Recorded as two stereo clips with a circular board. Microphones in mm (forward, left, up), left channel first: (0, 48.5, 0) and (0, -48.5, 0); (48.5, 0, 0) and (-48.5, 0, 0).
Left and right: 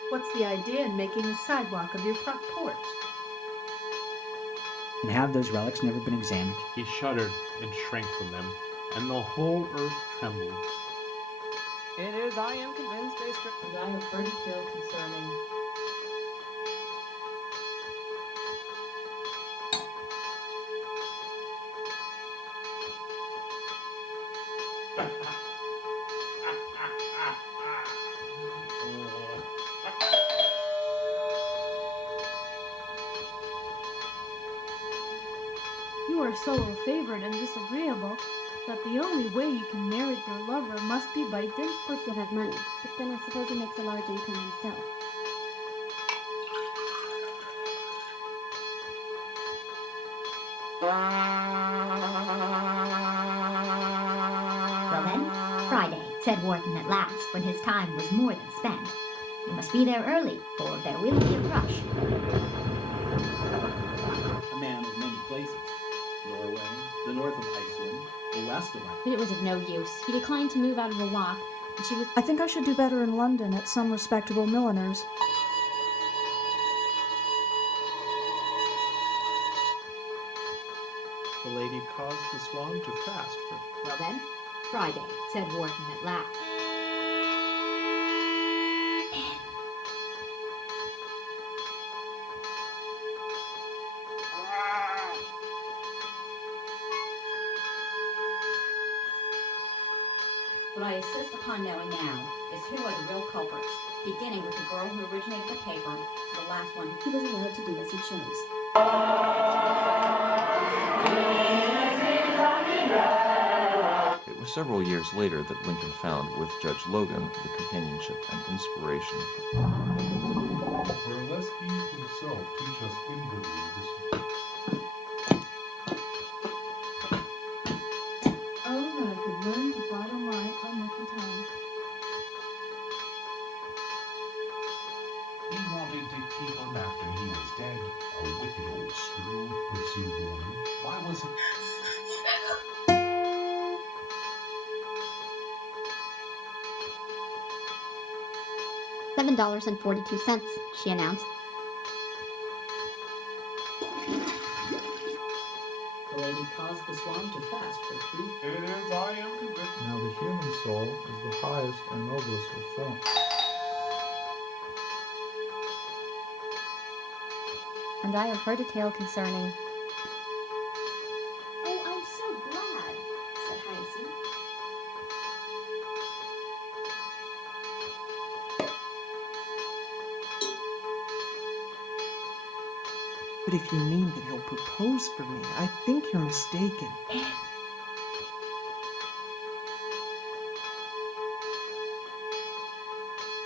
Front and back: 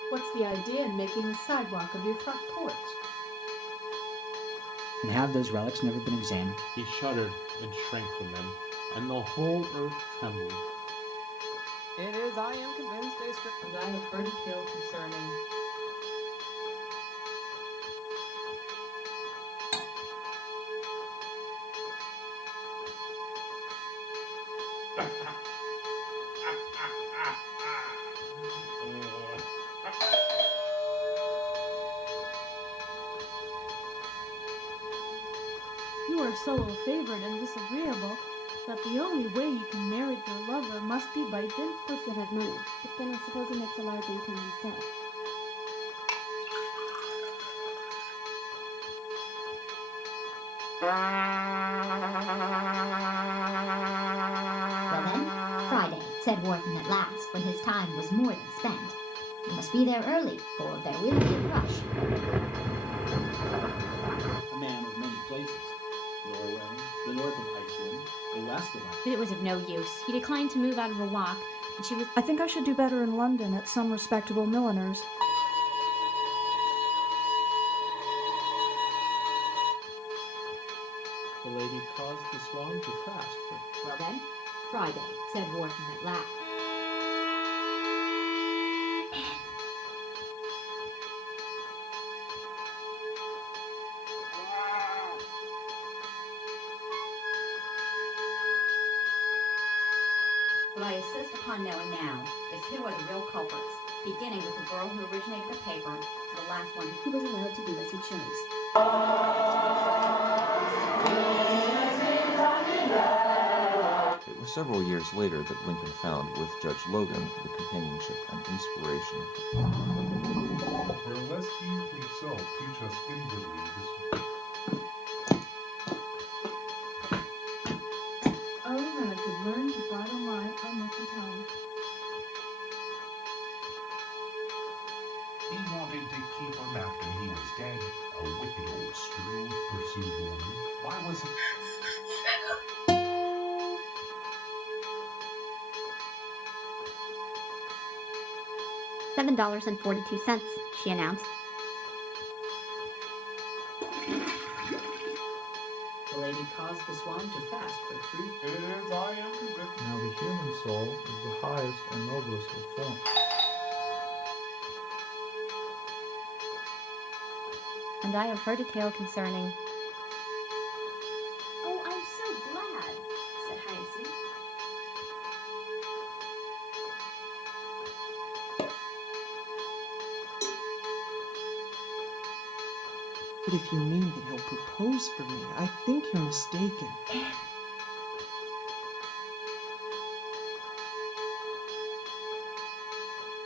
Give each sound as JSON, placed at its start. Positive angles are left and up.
{"t": 0.1, "sound": "a woman speaking", "azimuth_deg": -15, "distance_m": 1.3}
{"t": 5.0, "sound": "a man speaking", "azimuth_deg": 145, "distance_m": 0.6}
{"t": 6.8, "sound": "a man speaking", "azimuth_deg": 165, "distance_m": 0.6}
{"t": 12.0, "sound": "a man speaking", "azimuth_deg": -140, "distance_m": 0.5}
{"t": 13.6, "sound": "a woman speaking", "azimuth_deg": 95, "distance_m": 4.5}
{"t": 19.7, "sound": "cutlery clinking", "azimuth_deg": 120, "distance_m": 1.2}
{"t": 25.0, "sound": "laughter", "azimuth_deg": 105, "distance_m": 2.5}
{"t": 30.0, "sound": "a doorbell", "azimuth_deg": -25, "distance_m": 1.2}
{"t": 36.1, "sound": "a woman speaking", "azimuth_deg": 145, "distance_m": 0.6}
{"t": 41.9, "sound": "a woman speaking", "azimuth_deg": 15, "distance_m": 0.6}
{"t": 46.1, "sound": "a clink", "azimuth_deg": -55, "distance_m": 1.5}
{"t": 50.8, "sound": "a trumpet", "azimuth_deg": -70, "distance_m": 0.9}
{"t": 54.9, "sound": "a woman speaking", "azimuth_deg": -25, "distance_m": 1.2}
{"t": 61.1, "sound": "a crack", "azimuth_deg": -105, "distance_m": 0.7}
{"t": 64.5, "sound": "a man speaking", "azimuth_deg": -25, "distance_m": 1.9}
{"t": 69.0, "sound": "a woman speaking", "azimuth_deg": 95, "distance_m": 0.9}
{"t": 72.2, "sound": "a woman speaking", "azimuth_deg": 125, "distance_m": 0.5}
{"t": 75.2, "sound": "a violin", "azimuth_deg": 110, "distance_m": 0.9}
{"t": 81.4, "sound": "a man speaking", "azimuth_deg": 0, "distance_m": 0.9}
{"t": 83.8, "sound": "a woman speaking", "azimuth_deg": 170, "distance_m": 0.9}
{"t": 86.4, "sound": "a violin", "azimuth_deg": 70, "distance_m": 2.5}
{"t": 89.1, "sound": "whispering", "azimuth_deg": 100, "distance_m": 2.5}
{"t": 94.3, "sound": "a cat meowing", "azimuth_deg": 0, "distance_m": 0.6}
{"t": 96.9, "sound": "a flute", "azimuth_deg": 90, "distance_m": 4.0}
{"t": 100.8, "sound": "a woman speaking", "azimuth_deg": 105, "distance_m": 3.5}
{"t": 107.0, "sound": "a woman speaking", "azimuth_deg": -70, "distance_m": 1.6}
{"t": 108.8, "sound": "singing", "azimuth_deg": -25, "distance_m": 1.0}
{"t": 114.3, "sound": "a man speaking", "azimuth_deg": -10, "distance_m": 0.5}
{"t": 119.5, "sound": "a splash", "azimuth_deg": -20, "distance_m": 1.9}
{"t": 121.0, "sound": "a man speaking", "azimuth_deg": 90, "distance_m": 3.5}
{"t": 124.1, "sound": "footsteps", "azimuth_deg": -70, "distance_m": 1.6}
{"t": 127.1, "sound": "footsteps", "azimuth_deg": 80, "distance_m": 4.0}
{"t": 128.6, "sound": "a woman speaking", "azimuth_deg": 95, "distance_m": 3.0}
{"t": 135.5, "sound": "a man speaking", "azimuth_deg": 90, "distance_m": 4.5}
{"t": 141.4, "sound": "breathing", "azimuth_deg": 100, "distance_m": 4.5}
{"t": 142.9, "sound": "a guitar", "azimuth_deg": 40, "distance_m": 1.5}
{"t": 149.2, "sound": "a woman speaking", "azimuth_deg": 110, "distance_m": 0.5}
{"t": 153.8, "sound": "a toilet flushing", "azimuth_deg": -110, "distance_m": 0.7}
{"t": 156.1, "sound": "a man speaking", "azimuth_deg": 95, "distance_m": 4.0}
{"t": 158.4, "sound": "a man speaking", "azimuth_deg": 40, "distance_m": 2.0}
{"t": 159.8, "sound": "a man speaking", "azimuth_deg": -120, "distance_m": 1.1}
{"t": 163.1, "sound": "a doorbell", "azimuth_deg": -15, "distance_m": 0.8}
{"t": 168.0, "sound": "a woman speaking", "azimuth_deg": -125, "distance_m": 0.5}
{"t": 171.6, "sound": "a woman speaking", "azimuth_deg": 100, "distance_m": 2.5}
{"t": 178.6, "sound": "a pop", "azimuth_deg": 5, "distance_m": 0.5}
{"t": 180.4, "sound": "a cowbell", "azimuth_deg": 60, "distance_m": 0.7}
{"t": 183.5, "sound": "a woman speaking", "azimuth_deg": 150, "distance_m": 0.7}
{"t": 187.1, "sound": "whispering", "azimuth_deg": 105, "distance_m": 4.0}